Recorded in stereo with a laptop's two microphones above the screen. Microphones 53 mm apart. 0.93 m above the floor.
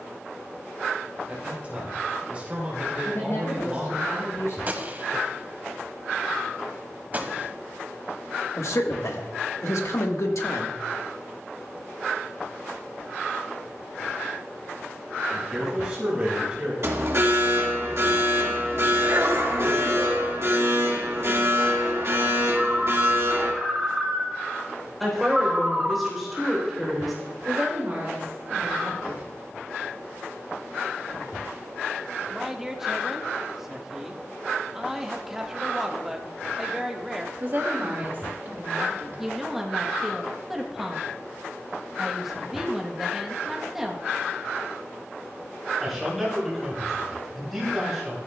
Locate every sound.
1.3 s a man speaking: 25° right (ahead or behind), 3 m
3.0 s a woman speaking: 75° left (ahead or behind), 4.5 m
4.7 s a gunshot: 35° right (ahead or behind), 1.1 m
8.6 s a man speaking: 70° left (ahead or behind), 1.3 m
15.3 s a man speaking: 15° right (ahead or behind), 5 m
16.8 s an alarm: 55° right (ahead or behind), 1.6 m
22.5 s a ringtone: 10° right (ahead or behind), 3.5 m
25.0 s a woman speaking: centre (ahead or behind), 3 m
27.4 s a woman speaking: 40° right (ahead or behind), 2.0 m
32.3 s a man speaking: 5° right (ahead or behind), 1.5 m
37.4 s a woman speaking: 45° right (ahead or behind), 1.9 m
39.2 s a woman speaking: 5° right (ahead or behind), 1.0 m
45.8 s a man speaking: 5° right (ahead or behind), 4.5 m